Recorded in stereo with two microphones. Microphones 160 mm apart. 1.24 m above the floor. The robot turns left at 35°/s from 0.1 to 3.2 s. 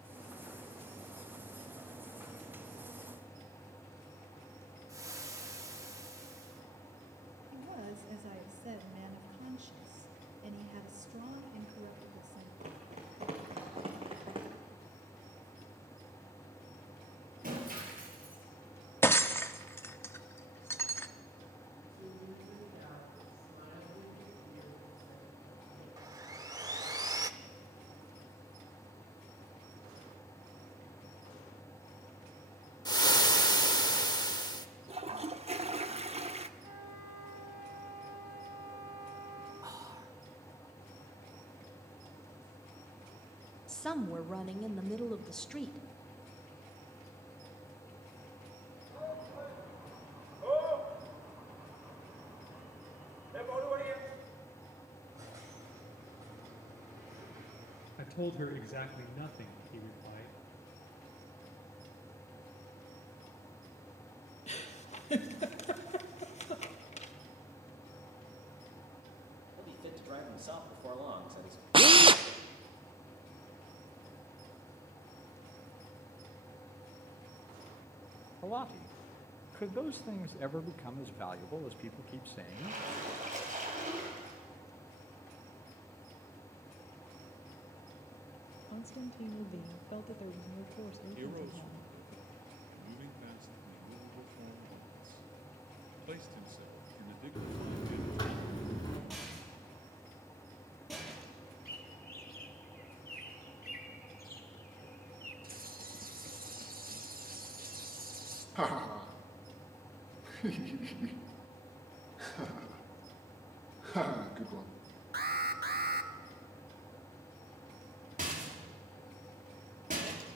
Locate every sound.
4.9 s frying: 20° right (ahead or behind), 1.6 m
7.5 s a woman speaking: 50° right (ahead or behind), 1.8 m
12.6 s running footsteps: 45° right (ahead or behind), 4 m; by 14.5 s 30° right (ahead or behind), 4 m
17.4 s breaking glass: 60° right (ahead or behind), 6.5 m
19.0 s breaking glass: 15° left (ahead or behind), 0.8 m
21.9 s a woman speaking: 60° right (ahead or behind), 8.5 m
26.0 s sawing: 20° right (ahead or behind), 0.9 m
32.9 s frying: 25° left (ahead or behind), 1.0 m
34.9 s a toilet flushing: 40° right (ahead or behind), 0.9 m
36.6 s a flute: 50° right (ahead or behind), 9 m
39.6 s whispering: 20° right (ahead or behind), 1.3 m
43.7 s a woman speaking: 5° left (ahead or behind), 1.2 m
48.9 s a shout: 10° right (ahead or behind), 4.5 m
55.1 s a squeak: 20° right (ahead or behind), 4 m
58.0 s a man speaking: 70° left (ahead or behind), 1.4 m
64.5 s a giggle: 45° left (ahead or behind), 1.1 m
69.6 s a man speaking: 35° right (ahead or behind), 3 m
71.7 s a drill: 35° right (ahead or behind), 0.7 m
78.4 s a man speaking: 10° left (ahead or behind), 0.9 m
82.5 s a splash: 55° right (ahead or behind), 6 m
88.7 s a woman speaking: 40° left (ahead or behind), 1.1 m
91.2 s a man speaking: 60° right (ahead or behind), 1.5 m
97.3 s a buzzer: 25° left (ahead or behind), 3.5 m
99.1 s a rattle: centre (ahead or behind), 7.5 m
101.7 s a bird: 70° left (ahead or behind), 2 m
105.4 s a bird: 65° right (ahead or behind), 1.4 m
108.5 s laughter: centre (ahead or behind), 1.9 m
115.1 s an alarm: 80° right, 1.3 m
118.2 s a rattle: 55° right (ahead or behind), 3 m